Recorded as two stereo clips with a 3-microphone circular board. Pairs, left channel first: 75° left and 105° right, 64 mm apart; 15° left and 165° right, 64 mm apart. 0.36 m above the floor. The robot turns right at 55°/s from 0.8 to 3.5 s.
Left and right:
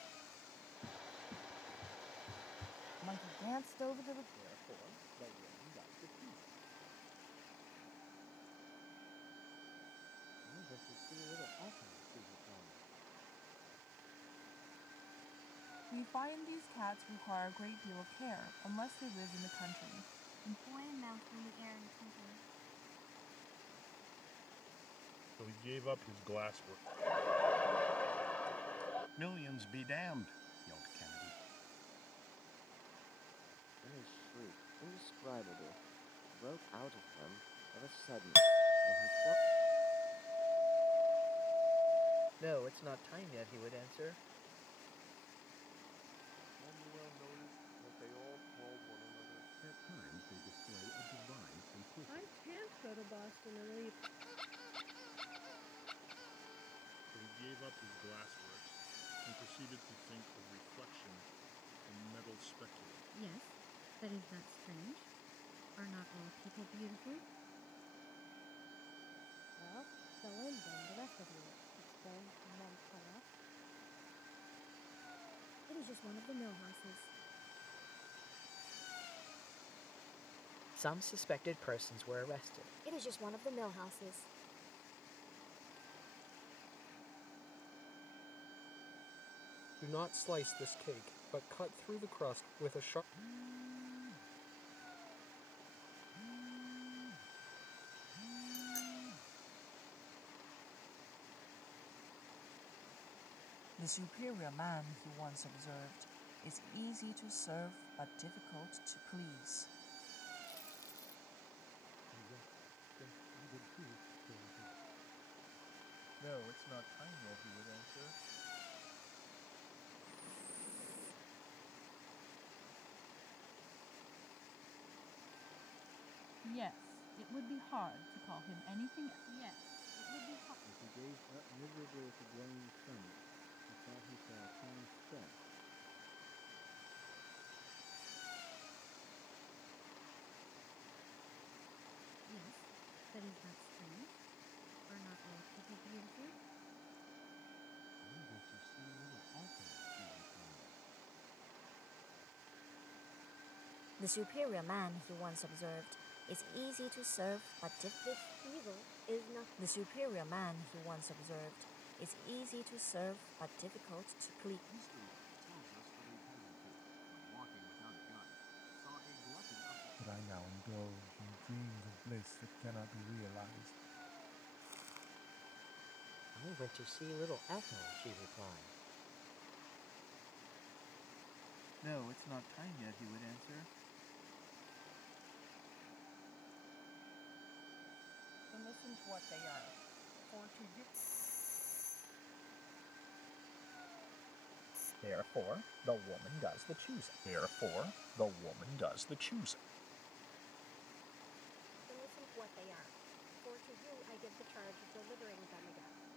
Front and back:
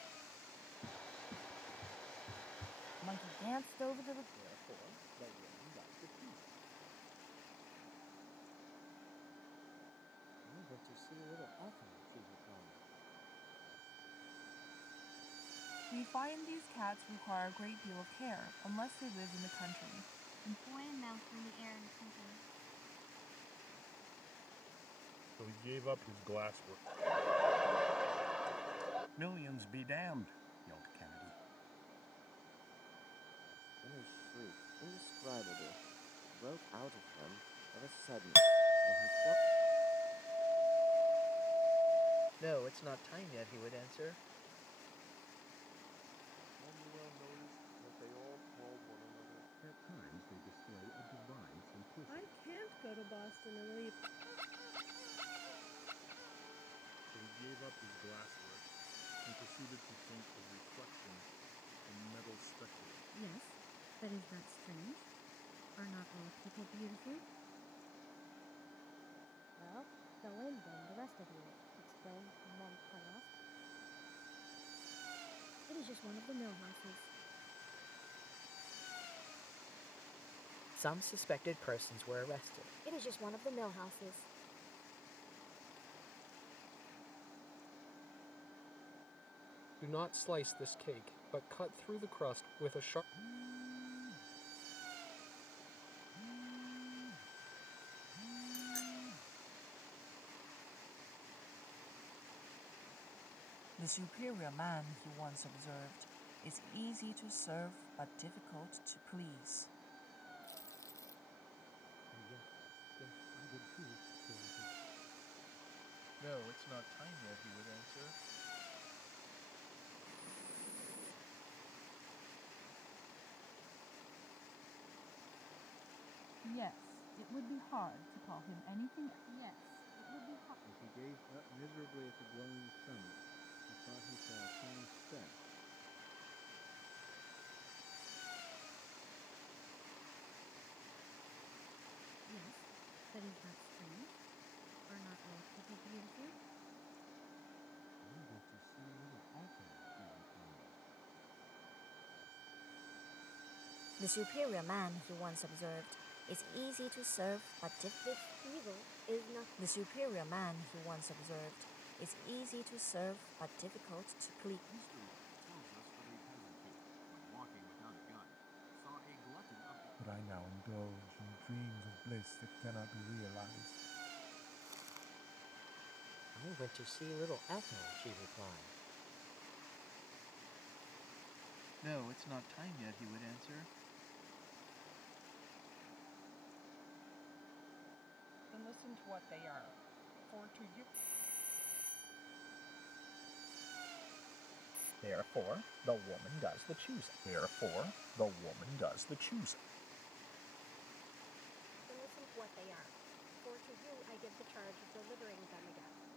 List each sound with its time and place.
0.8 s a cupboard door: 150° left; by 2.8 s 105° right
3.0 s a woman speaking: 50° left; by 4.2 s 75° left
4.3 s a man speaking: 160° right
10.4 s a man speaking: 145° right
15.9 s a woman speaking: 60° left
20.7 s a woman speaking: 60° right
25.4 s a man speaking: straight behind
26.9 s laughter: 125° left
29.2 s a man speaking: 155° left
33.8 s a man speaking: 145° left
38.4 s a clink: 140° right
42.4 s a man speaking: 55° right
46.6 s a man speaking: 175° left
49.6 s a man speaking: 25° right
52.1 s a woman speaking: 40° right
54.0 s a squeak: 150° left
57.1 s a man speaking: 20° right
63.1 s a woman speaking: 30° right
69.6 s a woman speaking: 115° left
75.7 s a woman speaking: 125° left
80.8 s a man speaking: 30° left
82.8 s a woman speaking: 25° right
89.8 s a man speaking: 55° left
93.1 s a phone buzzing: 15° right
98.5 s a bicycle bell: 95° left
103.8 s a woman speaking: 55° left
110.4 s keys jangling: 50° left
112.1 s a man speaking: 65° right
116.2 s a man speaking: 90° left
119.9 s breathing: 145° right
126.4 s a woman speaking: 10° right
129.3 s a woman speaking: 170° right
130.7 s a man speaking: 60° right
142.3 s a woman speaking: 130° left
148.0 s a man speaking: 10° right
154.0 s a woman speaking: 135° right
158.1 s a woman speaking: 140° left
159.6 s a woman speaking: 45° left
164.7 s a man speaking: 110° right
170.0 s a man speaking: 130° right
174.6 s crumpling: 145° right
176.3 s a man speaking: 55° right
181.8 s a man speaking: 120° left
188.5 s a woman speaking: 130° left
190.9 s a doorbell: 100° right
195.0 s a man speaking: 115° right
197.2 s a man speaking: 10° right
201.9 s a woman speaking: 130° right